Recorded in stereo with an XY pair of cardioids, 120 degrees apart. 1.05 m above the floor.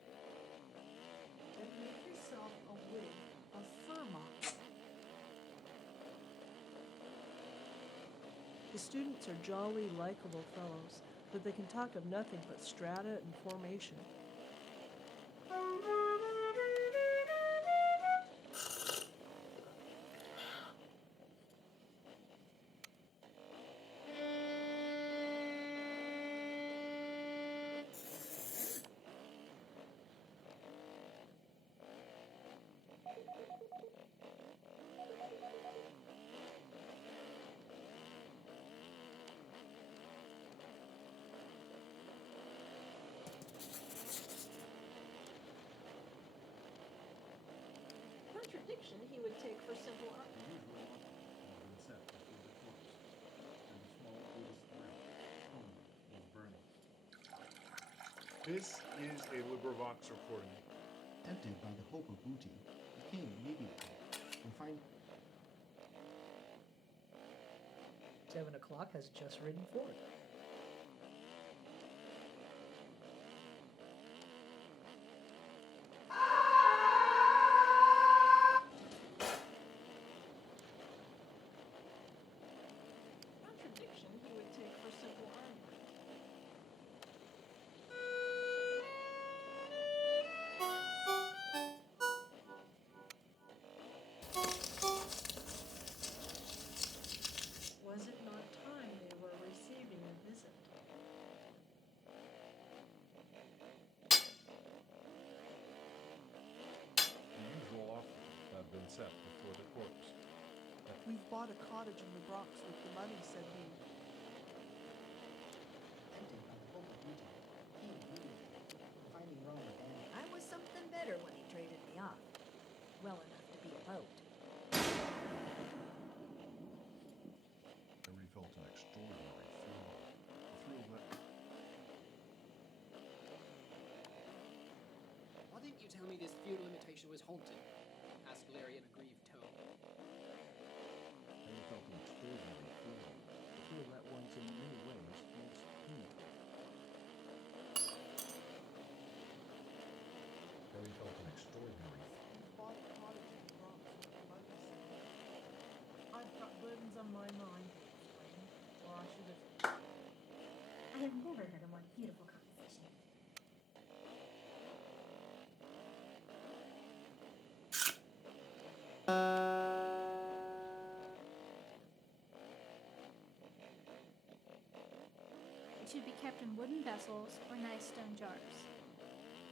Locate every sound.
1.6 s a woman speaking: 65° left, 1.9 m; by 4.3 s 15° left, 0.7 m
4.4 s tearing paper: 40° left, 0.8 m
8.7 s a woman speaking: 10° left, 0.5 m
15.5 s a flute: 40° left, 1.5 m
18.5 s a gasp: 55° left, 2 m
24.1 s a violin: 30° left, 1.3 m
27.9 s a zipper: 45° left, 1.3 m
33.0 s a phone ringing: 55° right, 0.9 m
43.3 s writing: 60° left, 0.6 m
48.3 s a woman speaking: straight ahead, 0.9 m
50.3 s a man speaking: 35° left, 2.5 m
57.1 s a running tap: 60° right, 1.0 m
58.4 s a man speaking: 5° right, 0.8 m
61.2 s a man speaking: 5° left, 1.2 m
63.8 s a camera shutter: 25° left, 1.2 m
68.3 s a man speaking: 55° right, 0.9 m
76.1 s a scream: 30° left, 1.5 m
78.7 s a drawer: 45° left, 1.8 m
83.4 s a woman speaking: 50° left, 1.3 m
87.9 s a violin: 30° left, 2 m
90.6 s a ringtone: 35° right, 0.7 m
94.2 s crumpling: 40° left, 1.8 m
97.8 s a woman speaking: 50° left, 1.5 m
104.1 s hammering: 40° left, 1.3 m
107.3 s a man speaking: 55° right, 0.9 m
111.0 s a woman speaking: 10° right, 0.6 m
116.1 s a man speaking: 65° left, 2 m
120.1 s a woman speaking: 10° left, 1.0 m
124.7 s a gunshot: 15° right, 0.6 m
128.1 s a man speaking: 40° right, 0.9 m
131.1 s a splash: 15° left, 1.1 m
135.5 s a man speaking: 20° left, 0.9 m
141.4 s a man speaking: 40° left, 0.5 m
147.8 s breaking glass: 45° right, 0.9 m
150.7 s a man speaking: 50° left, 2 m
152.3 s a woman speaking: 35° left, 1.7 m
156.1 s a woman speaking: straight ahead, 1.0 m
159.6 s a clap: 25° left, 1.5 m
160.9 s a woman speaking: 55° left, 1.5 m
167.7 s chewing: 40° right, 0.6 m
169.1 s a guitar: 5° left, 0.6 m
175.8 s a woman speaking: 40° right, 0.7 m